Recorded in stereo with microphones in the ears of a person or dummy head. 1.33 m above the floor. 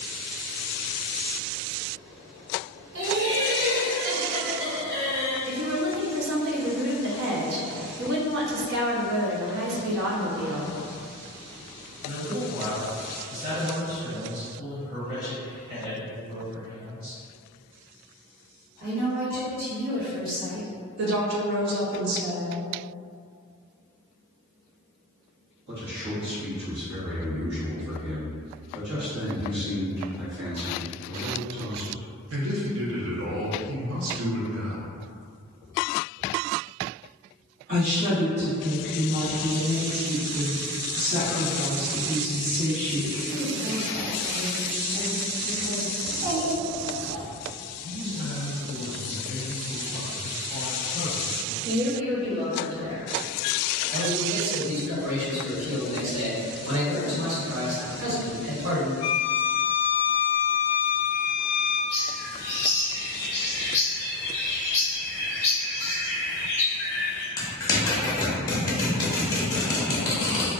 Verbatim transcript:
The doctor rose up and said, "Such a short speech was very unusual for him, but just then he seemed, I fancy, a little toasted. And if he did it at all, he must do it now." I shuddered to think he might be executed, sacrificed to his insatiate. You knew he would be welcome there. I was convinced of these preparations for appeal the next day, when I heard to my surprise the president had pardoned me.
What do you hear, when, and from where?
3.0 s laughter: 50° right (ahead or behind), 0.9 m; by 5.4 s 10° right (ahead or behind), 1.0 m
5.5 s a woman speaking: 65° right (ahead or behind), 0.6 m
12.0 s a man speaking: 65° right (ahead or behind), 1.7 m
18.8 s a woman speaking: 70° right (ahead or behind), 1.6 m
21.0 s a woman speaking: 55° right (ahead or behind), 0.6 m
25.7 s a man speaking: 65° right (ahead or behind), 1.1 m
32.3 s a man speaking: 85° right, 0.6 m
37.7 s a woman speaking: 50° right (ahead or behind), 1.5 m
43.3 s a woman speaking: 40° right (ahead or behind), 1.0 m
46.0 s a child speaking: 60° right (ahead or behind), 0.6 m
47.8 s a man speaking: 55° right (ahead or behind), 1.6 m
51.6 s a woman speaking: 65° right (ahead or behind), 1.1 m
53.9 s a man speaking: 65° right (ahead or behind), 1.5 m
59.0 s a violin: 30° left (ahead or behind), 0.6 m
61.9 s a bird: 15° left (ahead or behind), 0.6 m
67.4 s a zipper: 20° left (ahead or behind), 0.6 m